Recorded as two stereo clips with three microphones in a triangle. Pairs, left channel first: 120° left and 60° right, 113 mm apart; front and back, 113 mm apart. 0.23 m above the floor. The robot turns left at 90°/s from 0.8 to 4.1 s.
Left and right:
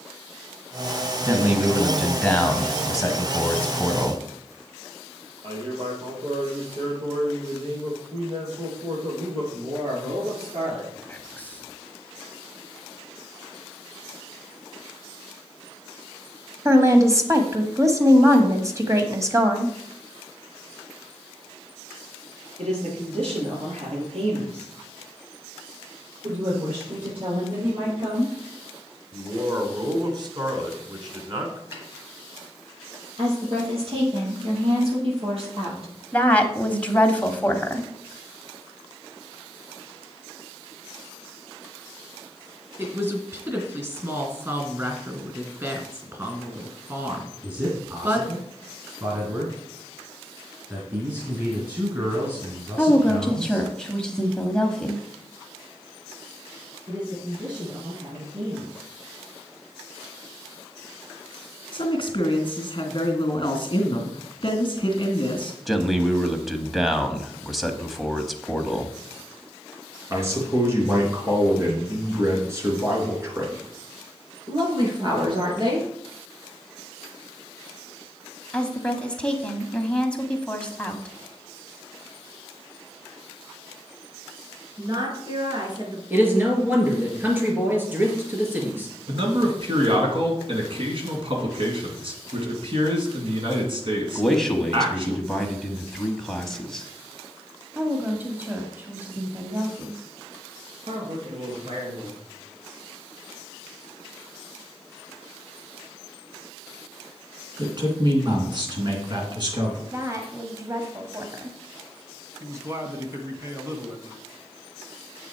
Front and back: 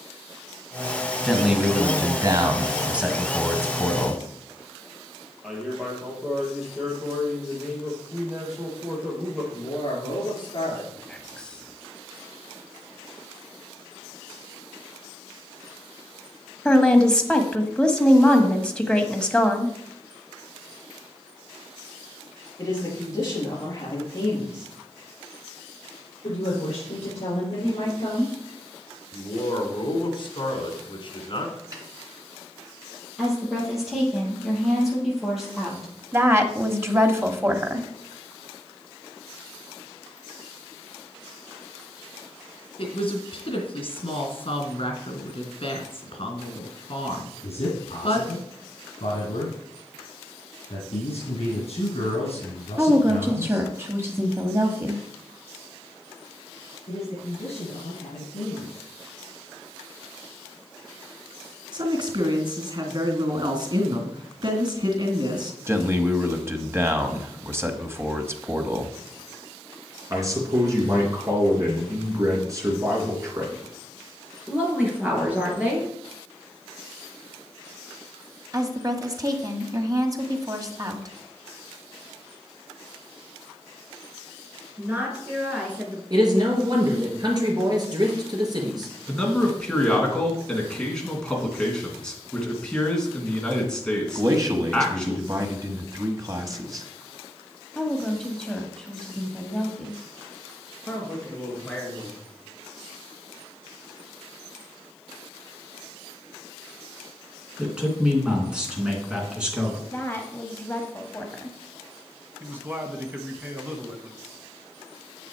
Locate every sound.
1.2 s a man speaking: 90° right, 1.6 m; by 4.2 s 10° left, 1.6 m
5.4 s a man speaking: 90° right, 4.5 m
9.5 s a man speaking: 40° right, 4.5 m
11.1 s whispering: 70° left, 1.2 m
16.6 s a woman speaking: 75° right, 1.3 m
22.6 s a man speaking: 60° right, 6 m
26.2 s a woman speaking: 35° right, 5.5 m
29.1 s a man speaking: 25° right, 2 m
31.7 s a snare drum: 125° right, 2.5 m
33.2 s a woman speaking: 90° right, 5.5 m
36.1 s a woman speaking: 175° left, 1.1 m
42.8 s a woman speaking: straight ahead, 2.5 m
47.4 s a man speaking: 10° right, 3 m
52.8 s a woman speaking: 165° right, 1.0 m
56.9 s a man speaking: 10° right, 3 m
61.7 s a man speaking: 155° left, 3 m
65.7 s a man speaking: 150° right, 1.1 m
70.1 s a man speaking: 120° right, 3.5 m
74.5 s a woman speaking: 105° right, 4 m
78.5 s a woman speaking: 165° right, 1.3 m
84.8 s a woman speaking: 105° right, 3.5 m
86.1 s a man speaking: 130° right, 3 m
89.1 s a man speaking: 80° right, 2.5 m
94.2 s a man speaking: 155° right, 1.3 m
97.8 s a woman speaking: 70° right, 1.3 m
100.9 s a man speaking: 80° right, 3 m
107.6 s a man speaking: 100° right, 3 m
109.9 s a woman speaking: 50° right, 1.2 m
112.4 s a man speaking: 115° right, 1.7 m